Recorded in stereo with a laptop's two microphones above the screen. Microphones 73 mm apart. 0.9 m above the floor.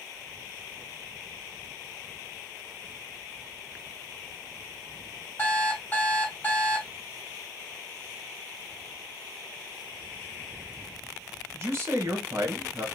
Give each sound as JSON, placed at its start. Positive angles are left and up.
{"t": 5.4, "sound": "an alarm clock", "side_deg": 25, "distance_m": 1.0}
{"t": 11.5, "sound": "a man speaking", "side_deg": -35, "distance_m": 1.2}